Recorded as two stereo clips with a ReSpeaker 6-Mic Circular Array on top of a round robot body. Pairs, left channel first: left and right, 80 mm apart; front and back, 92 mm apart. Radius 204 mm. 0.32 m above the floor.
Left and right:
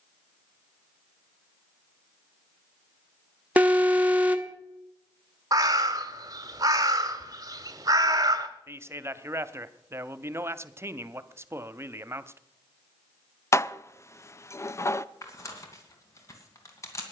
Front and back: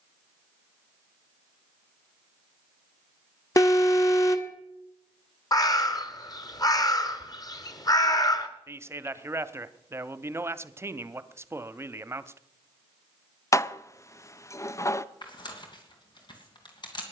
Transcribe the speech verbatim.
They say that hereafter there will be no ascertaining what the spoil really amounts to.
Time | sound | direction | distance
3.6 | an alarm | 30° right | 1.5 m
5.5 | a bird | 45° right | 1.0 m
8.7 | a man speaking | 130° right | 1.0 m
13.5 | dishes clattering | 45° left | 0.7 m
15.2 | tearing paper | 35° left | 3 m